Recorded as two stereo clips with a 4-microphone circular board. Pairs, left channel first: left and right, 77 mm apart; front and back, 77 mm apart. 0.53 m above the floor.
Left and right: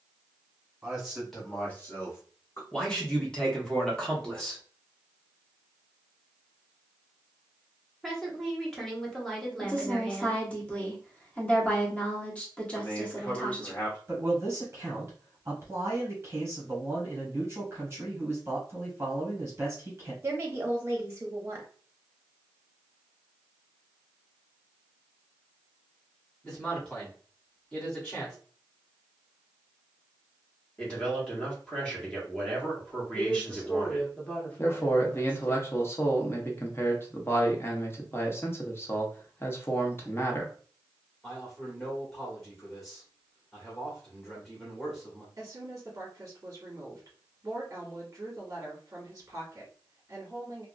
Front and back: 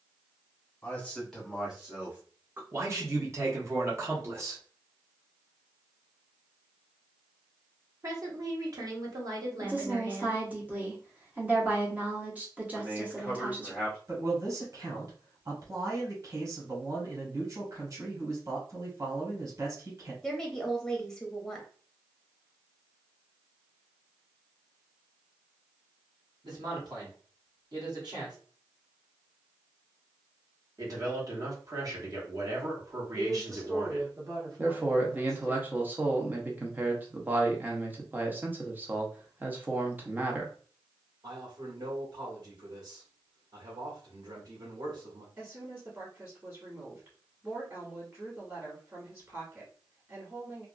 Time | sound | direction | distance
0.8 | a man speaking | 35° right | 1.2 m
2.7 | a man speaking | 165° left | 1.1 m
8.0 | a woman speaking | 175° left | 1.1 m
9.6 | a woman speaking | 145° left | 1.1 m
12.7 | a man speaking | 130° left | 1.1 m
14.1 | a man speaking | 140° right | 1.6 m
20.2 | a woman speaking | 85° right | 0.8 m
26.4 | a man speaking | 170° left | 1.9 m
30.8 | a man speaking | 165° left | 1.5 m
33.1 | a woman speaking | 160° left | 1.0 m
34.6 | a man speaking | 130° left | 0.8 m
41.2 | a man speaking | 175° left | 1.4 m
45.4 | a woman speaking | 135° right | 1.3 m